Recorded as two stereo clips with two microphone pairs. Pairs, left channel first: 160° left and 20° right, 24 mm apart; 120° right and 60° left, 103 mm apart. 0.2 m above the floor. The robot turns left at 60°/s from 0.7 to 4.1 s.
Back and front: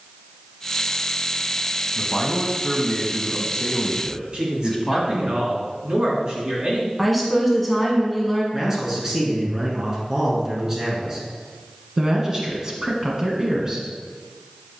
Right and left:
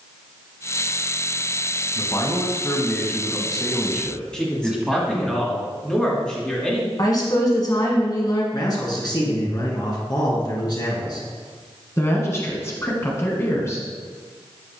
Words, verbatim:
The final extermination of a sailing ship She could is see nothing at popular. all, nor could she hear anything. I suppose the time when you learn Rascals succeeded in running off all of their loose animals. The magistrates pricked up their ears.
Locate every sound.
1.9 s a man speaking: 110° right, 1.0 m; by 5.3 s 120° left, 1.0 m
4.3 s a man speaking: 40° right, 2.0 m
7.0 s a woman speaking: 105° right, 1.3 m
8.5 s a man speaking: 85° right, 1.8 m
12.0 s a woman speaking: 70° right, 1.3 m